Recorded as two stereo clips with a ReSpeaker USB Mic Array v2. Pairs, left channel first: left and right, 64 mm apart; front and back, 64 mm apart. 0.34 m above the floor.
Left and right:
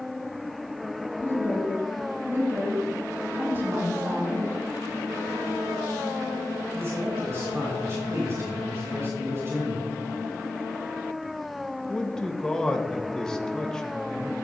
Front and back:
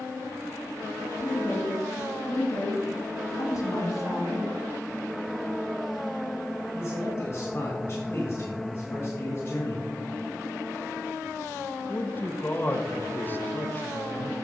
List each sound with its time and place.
1.2 s a woman speaking: 30° right, 2.5 m
6.8 s a man speaking: 50° right, 3 m
11.9 s a man speaking: 15° left, 0.9 m